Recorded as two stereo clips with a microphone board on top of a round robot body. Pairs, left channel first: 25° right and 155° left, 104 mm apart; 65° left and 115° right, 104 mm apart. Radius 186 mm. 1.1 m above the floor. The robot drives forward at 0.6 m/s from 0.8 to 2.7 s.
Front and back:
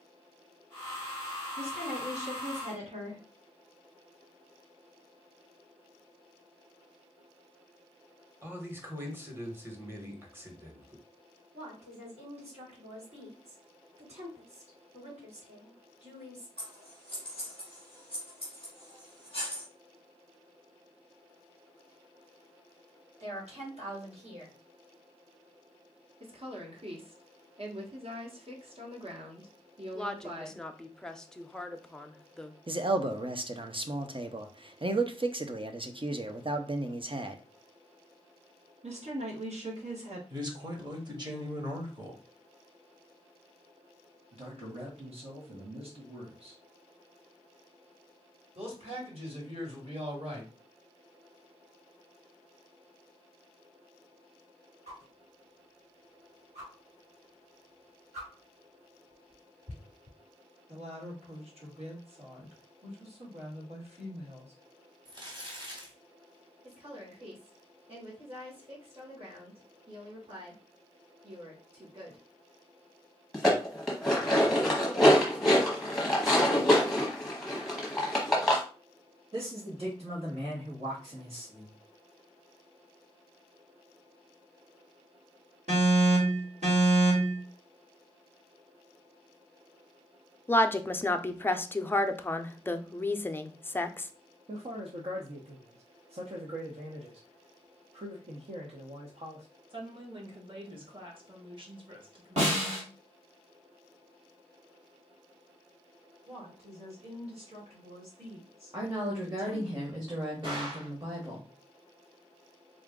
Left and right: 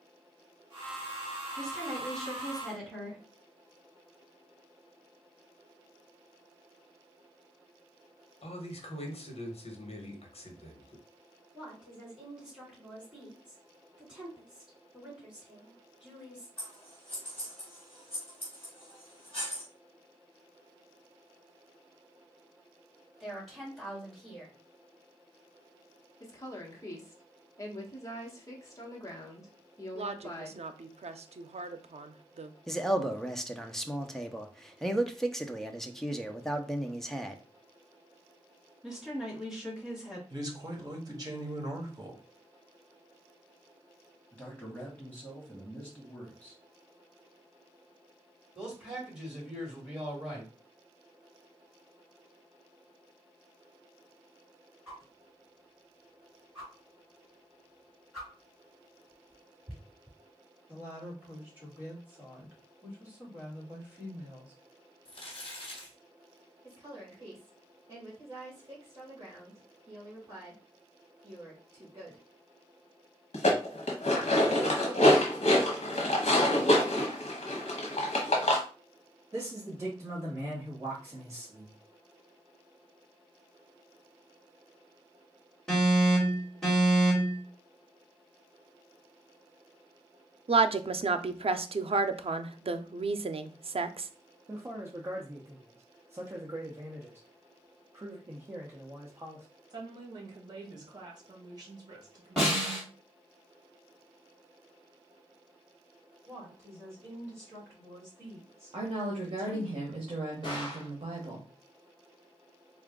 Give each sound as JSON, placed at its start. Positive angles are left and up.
{"t": 1.6, "sound": "a woman speaking", "azimuth_deg": 150, "distance_m": 2.5}
{"t": 8.4, "sound": "a man speaking", "azimuth_deg": 90, "distance_m": 1.2}
{"t": 11.5, "sound": "a woman speaking", "azimuth_deg": 165, "distance_m": 3.0}
{"t": 16.6, "sound": "scissors", "azimuth_deg": 135, "distance_m": 1.1}
{"t": 23.2, "sound": "a woman speaking", "azimuth_deg": 155, "distance_m": 2.0}
{"t": 26.2, "sound": "a woman speaking", "azimuth_deg": 130, "distance_m": 1.2}
{"t": 29.9, "sound": "a woman speaking", "azimuth_deg": -105, "distance_m": 0.5}
{"t": 32.7, "sound": "a man speaking", "azimuth_deg": 155, "distance_m": 0.8}
{"t": 38.8, "sound": "a woman speaking", "azimuth_deg": 160, "distance_m": 1.5}
{"t": 40.3, "sound": "a man speaking", "azimuth_deg": -160, "distance_m": 1.5}
{"t": 44.3, "sound": "a man speaking", "azimuth_deg": 145, "distance_m": 2.0}
{"t": 48.5, "sound": "a man speaking", "azimuth_deg": 165, "distance_m": 3.0}
{"t": 54.9, "sound": "a whoosh", "azimuth_deg": 160, "distance_m": 3.0}
{"t": 60.7, "sound": "a woman speaking", "azimuth_deg": 175, "distance_m": 2.0}
{"t": 65.0, "sound": "crumpling", "azimuth_deg": 110, "distance_m": 1.2}
{"t": 66.6, "sound": "a woman speaking", "azimuth_deg": -175, "distance_m": 1.8}
{"t": 73.3, "sound": "dishes clattering", "azimuth_deg": 65, "distance_m": 0.8}
{"t": 79.3, "sound": "a man speaking", "azimuth_deg": -175, "distance_m": 2.5}
{"t": 85.7, "sound": "an alarm", "azimuth_deg": 155, "distance_m": 2.5}
{"t": 90.5, "sound": "a woman speaking", "azimuth_deg": -90, "distance_m": 0.5}
{"t": 94.5, "sound": "a man speaking", "azimuth_deg": 180, "distance_m": 0.6}
{"t": 99.7, "sound": "a woman speaking", "azimuth_deg": -165, "distance_m": 1.6}
{"t": 102.4, "sound": "a snare drum", "azimuth_deg": 155, "distance_m": 2.5}
{"t": 106.3, "sound": "a woman speaking", "azimuth_deg": 180, "distance_m": 3.0}
{"t": 108.7, "sound": "a woman speaking", "azimuth_deg": -150, "distance_m": 1.0}
{"t": 110.4, "sound": "a gunshot", "azimuth_deg": 115, "distance_m": 0.7}